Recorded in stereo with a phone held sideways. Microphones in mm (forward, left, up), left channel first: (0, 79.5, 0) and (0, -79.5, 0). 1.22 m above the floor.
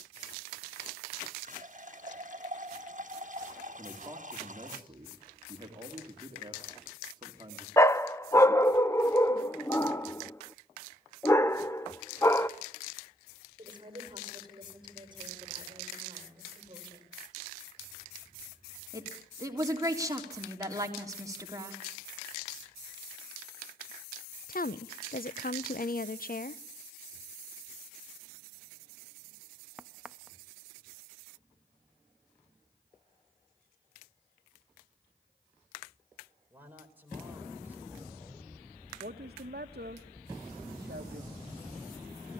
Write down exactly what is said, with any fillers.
When I talk to him nicely, you have always a good attitude. Sometimes it's... It, it was a great shock to me, that likeness, Mister Graff. Tell me, does it come to any other chair? Why not tomorrow? What is the matter?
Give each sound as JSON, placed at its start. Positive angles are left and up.
{"t": 1.4, "sound": "a running tap", "side_deg": -50, "distance_m": 1.1}
{"t": 3.8, "sound": "a man speaking", "side_deg": -30, "distance_m": 2.5}
{"t": 7.8, "sound": "a dog barking", "side_deg": 15, "distance_m": 0.6}
{"t": 13.6, "sound": "a woman speaking", "side_deg": -30, "distance_m": 6.0}
{"t": 18.9, "sound": "a woman speaking", "side_deg": -20, "distance_m": 3.5}
{"t": 24.5, "sound": "a woman speaking", "side_deg": 60, "distance_m": 0.7}
{"t": 29.8, "sound": "a crack", "side_deg": -5, "distance_m": 0.5}
{"t": 36.5, "sound": "a man speaking", "side_deg": -10, "distance_m": 4.5}
{"t": 39.0, "sound": "a woman speaking", "side_deg": -80, "distance_m": 1.1}